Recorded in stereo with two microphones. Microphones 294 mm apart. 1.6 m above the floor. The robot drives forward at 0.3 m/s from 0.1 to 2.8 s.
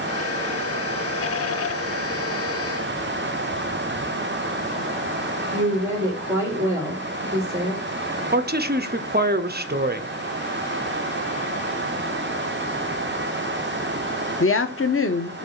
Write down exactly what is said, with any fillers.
You read it quite well, he said. Our tissues require restoring. The afternoon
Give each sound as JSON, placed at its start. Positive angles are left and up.
{"t": 5.5, "sound": "a woman speaking", "side_deg": -10, "distance_m": 3.0}
{"t": 8.3, "sound": "a woman speaking", "side_deg": -35, "distance_m": 0.6}
{"t": 14.4, "sound": "a woman speaking", "side_deg": 45, "distance_m": 0.7}